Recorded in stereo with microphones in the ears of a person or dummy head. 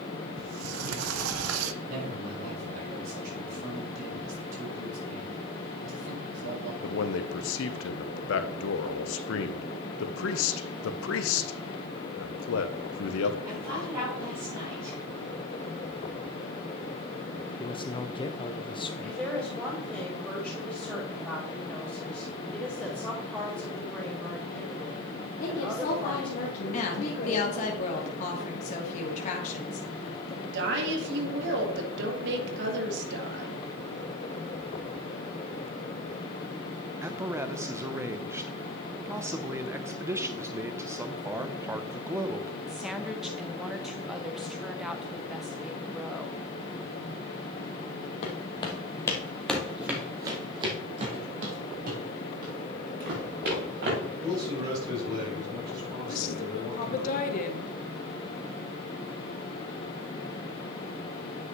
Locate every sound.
0.4 s a sliding door: 85° right, 0.7 m
1.8 s a man speaking: 50° right (ahead or behind), 4.5 m
6.8 s a man speaking: 65° left (ahead or behind), 0.8 m
13.4 s a woman speaking: 20° right (ahead or behind), 4 m
17.6 s a man speaking: 20° left (ahead or behind), 0.7 m
19.0 s a woman speaking: 5° right (ahead or behind), 2.5 m
25.4 s a woman speaking: 40° left (ahead or behind), 1.3 m
26.7 s a woman speaking: 40° left (ahead or behind), 1.5 m
30.4 s a woman speaking: 65° right (ahead or behind), 1.8 m
37.0 s a man speaking: 15° right (ahead or behind), 0.6 m
42.7 s a woman speaking: centre (ahead or behind), 1.0 m
48.2 s footsteps: 40° left (ahead or behind), 2 m; by 54.0 s 55° right (ahead or behind), 5 m
54.2 s a man speaking: 25° right (ahead or behind), 3.5 m
56.1 s a woman speaking: 45° left (ahead or behind), 1.0 m